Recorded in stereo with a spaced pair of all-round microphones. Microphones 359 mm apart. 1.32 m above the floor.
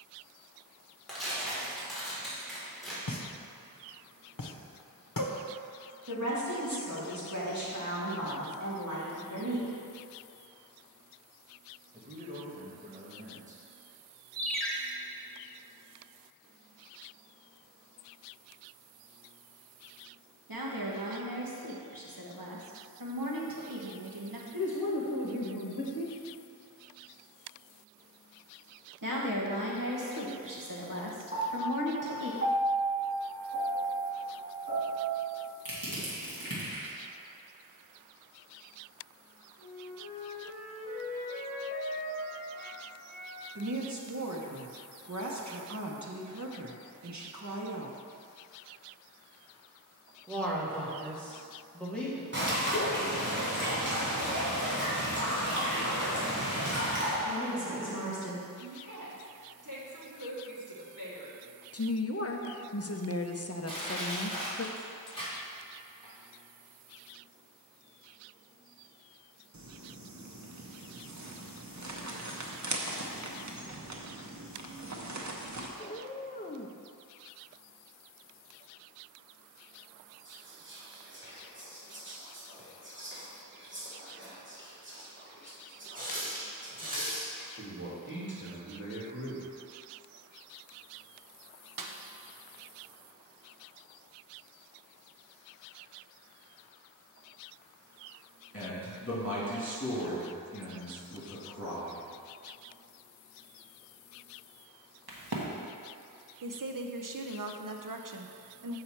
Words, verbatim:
The rest of his coat is reddish brown above and light underneath. Let's leave it open for another minute. Now they are lying there asleep, she said at last. From morning till evening they do nothing. It is wonderful of you to go with me. Now they are lying there asleep, she said at last. From morning till evening. The man swore at her, grasped her arm till he hurt her, and she cried out. Laura, about this. Believe me. Missus Marsden. Take some cookies to the fair. To New York? Missus Meredith sat up suddenly. The mighty story ends with a cry. They say they hear shooting off in that direction. And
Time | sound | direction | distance
1.1 | tearing paper | centre (ahead or behind) | 2.5 m
3.1 | a pop | 65° left (ahead or behind) | 0.7 m
6.1 | a woman speaking | 50° right (ahead or behind) | 2.5 m
11.9 | a man speaking | 20° right (ahead or behind) | 1.2 m
14.4 | a ringtone | 5° left (ahead or behind) | 1.0 m
20.5 | a woman speaking | 70° right (ahead or behind) | 1.2 m
24.5 | a man speaking | 70° left (ahead or behind) | 0.8 m
29.0 | a woman speaking | 60° right (ahead or behind) | 1.4 m
31.3 | a piano | 35° left (ahead or behind) | 2.5 m
35.6 | crushing | 65° right (ahead or behind) | 1.9 m
39.6 | a flute | 25° left (ahead or behind) | 2.5 m
43.5 | a woman speaking | 50° right (ahead or behind) | 0.8 m
50.3 | a man speaking | 5° left (ahead or behind) | 1.6 m
52.3 | a bird | 30° right (ahead or behind) | 2.5 m
57.2 | a woman speaking | 30° left (ahead or behind) | 2.5 m
58.6 | a woman speaking | 55° right (ahead or behind) | 1.8 m
61.7 | a woman speaking | 40° left (ahead or behind) | 0.5 m
63.7 | crushing | 15° left (ahead or behind) | 2.5 m
69.5 | crumpling | 50° right (ahead or behind) | 0.8 m
75.8 | a cat meowing | 25° left (ahead or behind) | 0.5 m
80.2 | whispering | 30° right (ahead or behind) | 1.0 m
86.0 | a running tap | 25° right (ahead or behind) | 1.9 m
87.6 | a man speaking | 30° right (ahead or behind) | 2 m
91.8 | a snare drum | 65° right (ahead or behind) | 0.6 m
98.5 | a man speaking | 35° left (ahead or behind) | 2.5 m
105.1 | a crack | 85° right | 1.2 m
106.4 | a woman speaking | 60° right (ahead or behind) | 0.6 m